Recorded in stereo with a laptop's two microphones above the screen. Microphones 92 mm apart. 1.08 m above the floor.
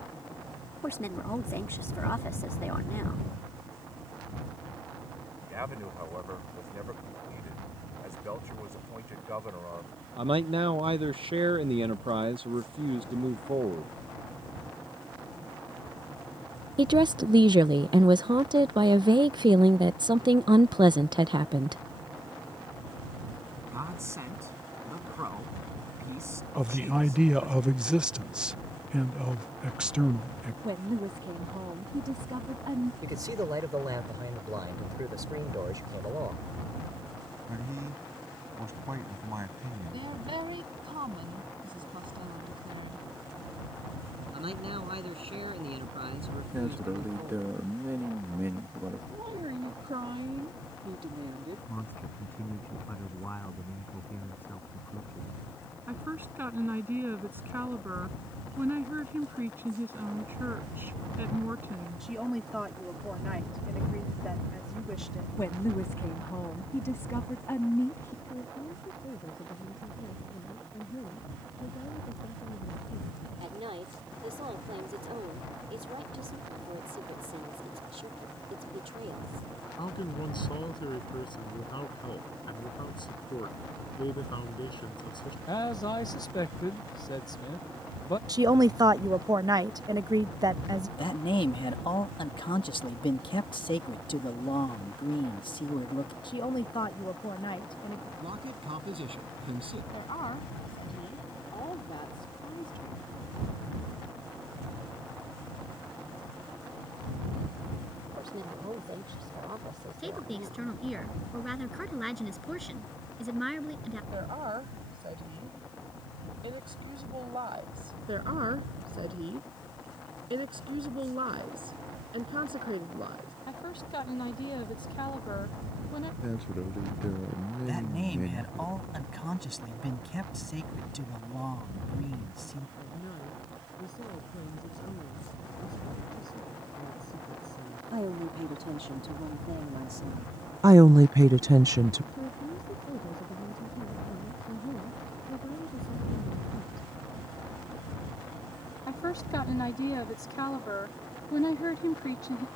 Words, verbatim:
Horsemen were always anxious for office, as they are now. The avenue, however, was never completed, as Belcher was appointed governor of... I might now either share in the enterprise or refuse to move forward. He dressed leisurely and was haunted by a vague feeling that something unpleasant had happened. God sent the crow piece of the idea of existence and of external. When Lewis came home, he discovered an... You could see the light of the lamp behind the blind and through the screen door as you came along. But he was quite of my opinion. They are very common, Missus Costello declared. I might now either share in the enterprise or refuse to move forward. There are many, many blood. Why are you crying? He demanded. Monster continued to utter wild and incoherent self-reproaches. I first got an idea of its caliber when I heard him preach in his own church at Morton. She only thought you a poor knight and agreed with them as you wished it. When Lewis came home, he discovered a neat... At night, the song claims its own. Its right to suffer for its secret sins, its shirking, its betrayals. How can one solitary person without help and without support lay the foundations of such... As I suspected, said Smith. But she only thought you were poor knight and agreed that as... That name had all unconsciously been kept sacred to the long, green, seaward look. She only thought you were poor knight and... Rocket composition. Consider. There are... All that surprised her. Horsemen are always anxious for office. Tape of the external ear, or rather cartilaginous portion, is admirably adapted. There are, said he, inexcusable lies. There are, said he, inexcusable lies, and consecrated lies. I first got an idea of its caliber when it... Naturally, there are many, That name many had people. all unconsciously been kept sacred to the long, green sea. At night, the soul claims its own. I only paid attention to one thing, my son. I only paid attention to... I first got an idea of its caliber when I heard him preach in...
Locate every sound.
0.8 s a woman speaking: 25° left (ahead or behind)
5.4 s a man speaking: 30° right (ahead or behind)
10.2 s a man speaking: 70° right (ahead or behind)
16.8 s a woman speaking: 55° right (ahead or behind)
23.7 s a man speaking: 30° right (ahead or behind)
26.6 s a man speaking: 10° right (ahead or behind)
30.6 s a woman speaking: 50° right (ahead or behind)
33.0 s a man speaking: 40° right (ahead or behind)
37.5 s a man speaking: 30° right (ahead or behind)
39.9 s a woman speaking: 65° right (ahead or behind)
44.3 s a man speaking: 85° right
46.5 s a man speaking: 25° right (ahead or behind)
49.1 s a woman speaking: 65° right (ahead or behind)
51.7 s a man speaking: 20° left (ahead or behind)
55.9 s a woman speaking: 25° right (ahead or behind)
62.0 s a woman speaking: 5° right (ahead or behind)
65.4 s a woman speaking: 30° left (ahead or behind)
68.2 s a woman speaking: 40° left (ahead or behind)
73.4 s a woman speaking: 85° right
79.8 s a man speaking: 55° left (ahead or behind)
85.5 s a man speaking: 45° left (ahead or behind)
88.3 s a woman speaking: 45° right (ahead or behind)
91.0 s a man speaking: 60° left (ahead or behind)
96.2 s a woman speaking: 55° left (ahead or behind)
98.2 s a man speaking: 80° right
99.9 s a woman speaking: 65° left (ahead or behind)
101.5 s a woman speaking: 65° left (ahead or behind)
108.2 s a woman speaking: 50° right (ahead or behind)
110.0 s a woman speaking: centre (ahead or behind)
114.1 s a woman speaking: 65° right (ahead or behind)
118.1 s a woman speaking: 65° right (ahead or behind)
123.5 s a woman speaking: 55° left (ahead or behind)
126.2 s a man speaking: centre (ahead or behind)
127.7 s a man speaking: centre (ahead or behind)
132.8 s a woman speaking: 45° left (ahead or behind)
137.9 s a woman speaking: 85° right
140.6 s a woman speaking: 40° right (ahead or behind)
142.1 s a woman speaking: 45° left (ahead or behind)
148.9 s a woman speaking: 40° left (ahead or behind)